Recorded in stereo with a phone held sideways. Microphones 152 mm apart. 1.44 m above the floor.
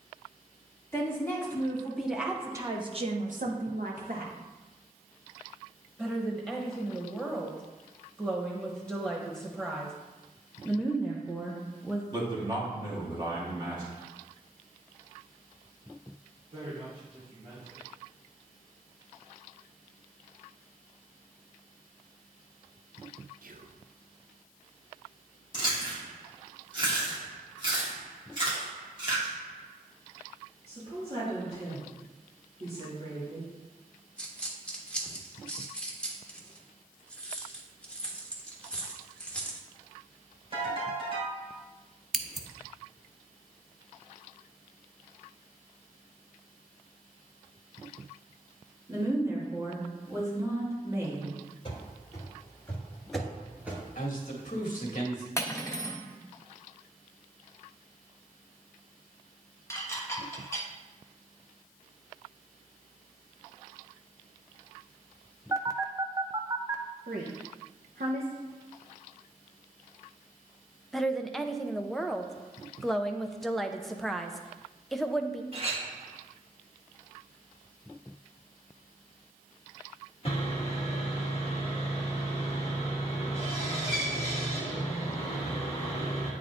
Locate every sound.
0.9 s a woman speaking: 20° left (ahead or behind), 2 m; by 4.3 s 75° right (ahead or behind), 1.6 m
6.0 s a woman speaking: 20° right (ahead or behind), 1.2 m
10.7 s a woman speaking: 5° right (ahead or behind), 0.8 m
12.1 s a man speaking: 25° right (ahead or behind), 2.5 m
16.5 s a woman speaking: 45° right (ahead or behind), 3.5 m
23.4 s whispering: 70° right (ahead or behind), 0.7 m
25.5 s chewing: 30° right (ahead or behind), 3 m
30.7 s a woman speaking: 40° right (ahead or behind), 2.5 m
34.2 s a dropped coin: 5° left (ahead or behind), 1.1 m
40.5 s a ringtone: 40° right (ahead or behind), 3.5 m
42.1 s scissors: centre (ahead or behind), 0.8 m
48.9 s a woman speaking: 20° right (ahead or behind), 2.5 m
51.6 s running footsteps: 30° left (ahead or behind), 1.6 m; by 53.9 s 10° right (ahead or behind), 1.6 m
54.0 s a man speaking: 55° left (ahead or behind), 2 m
55.4 s cutlery clinking: 20° left (ahead or behind), 0.8 m
59.7 s dishes clattering: 20° left (ahead or behind), 1.1 m
65.5 s a phone buzzing: 20° right (ahead or behind), 0.5 m
67.1 s a woman speaking: 75° right (ahead or behind), 1.1 m
70.9 s a woman speaking: centre (ahead or behind), 0.6 m
75.5 s a clink: 40° right (ahead or behind), 1.7 m
80.2 s sawing: 40° left (ahead or behind), 2 m